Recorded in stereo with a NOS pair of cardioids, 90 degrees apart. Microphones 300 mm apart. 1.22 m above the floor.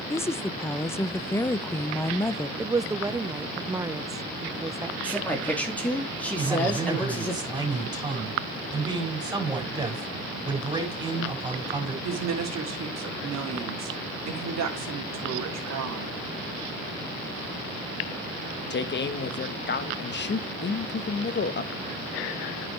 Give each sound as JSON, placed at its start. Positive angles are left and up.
{"t": 0.1, "sound": "a woman speaking", "azimuth_deg": 10, "distance_m": 0.8}
{"t": 2.6, "sound": "a woman speaking", "azimuth_deg": -10, "distance_m": 0.5}
{"t": 5.0, "sound": "a man speaking", "azimuth_deg": 5, "distance_m": 2.5}
{"t": 6.4, "sound": "a man speaking", "azimuth_deg": -15, "distance_m": 4.5}
{"t": 12.0, "sound": "a woman speaking", "azimuth_deg": -60, "distance_m": 3.0}
{"t": 18.7, "sound": "a man speaking", "azimuth_deg": 35, "distance_m": 1.7}